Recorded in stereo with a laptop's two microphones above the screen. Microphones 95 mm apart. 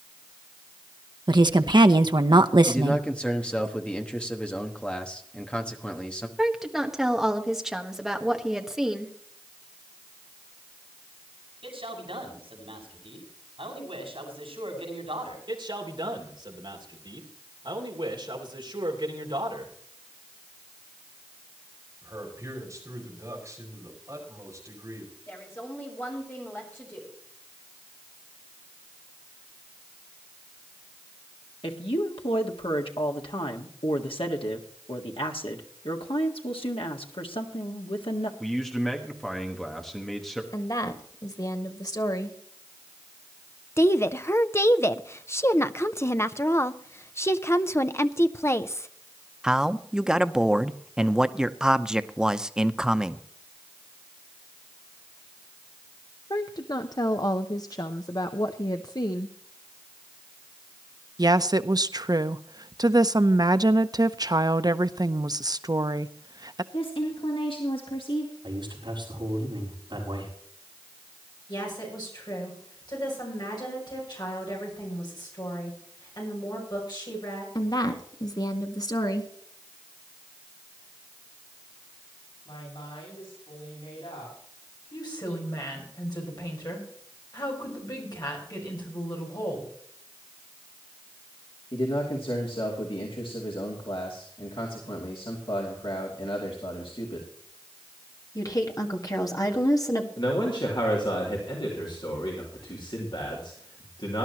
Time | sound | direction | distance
1.3 | a woman speaking | 55° right (ahead or behind) | 0.7 m
2.7 | a man speaking | 10° left (ahead or behind) | 1.2 m
6.4 | a woman speaking | 5° right (ahead or behind) | 1.2 m
11.6 | a man speaking | 85° right | 5.5 m
15.5 | a man speaking | 60° right (ahead or behind) | 3 m
22.0 | a man speaking | 30° right (ahead or behind) | 5 m
25.3 | a woman speaking | 25° left (ahead or behind) | 4 m
31.6 | a woman speaking | 80° left | 1.7 m
38.4 | a man speaking | 5° left (ahead or behind) | 1.1 m
40.5 | a woman speaking | 45° left (ahead or behind) | 1.6 m
43.8 | a woman speaking | 30° left (ahead or behind) | 0.5 m
49.4 | a man speaking | 5° right (ahead or behind) | 0.7 m
56.3 | a woman speaking | 45° left (ahead or behind) | 0.6 m
61.2 | a woman speaking | 45° right (ahead or behind) | 0.7 m
66.7 | a woman speaking | 70° left (ahead or behind) | 2 m
68.4 | a man speaking | 55° right (ahead or behind) | 6 m
71.5 | a woman speaking | 50° left (ahead or behind) | 6.5 m
77.5 | a woman speaking | 50° left (ahead or behind) | 2 m
82.5 | a woman speaking | 80° left | 7.5 m
84.9 | a woman speaking | 50° left (ahead or behind) | 5 m
91.7 | a man speaking | 70° left (ahead or behind) | 2.5 m
98.3 | a woman speaking | 40° left (ahead or behind) | 1.7 m
100.2 | a man speaking | 55° left (ahead or behind) | 2.5 m